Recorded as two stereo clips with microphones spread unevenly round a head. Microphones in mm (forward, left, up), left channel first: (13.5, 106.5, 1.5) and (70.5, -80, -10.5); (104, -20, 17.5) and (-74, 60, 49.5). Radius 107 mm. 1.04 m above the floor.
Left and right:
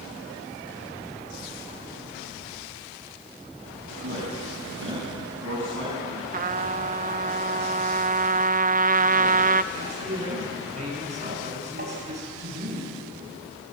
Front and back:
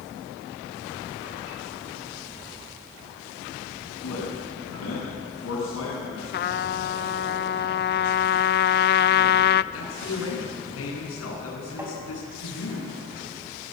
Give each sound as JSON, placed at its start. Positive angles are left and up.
{"t": 4.0, "sound": "a man speaking", "azimuth_deg": -45, "distance_m": 8.5}
{"t": 6.3, "sound": "a trumpet", "azimuth_deg": -35, "distance_m": 0.5}
{"t": 9.7, "sound": "a man speaking", "azimuth_deg": -15, "distance_m": 9.5}
{"t": 11.8, "sound": "tapping", "azimuth_deg": -125, "distance_m": 4.5}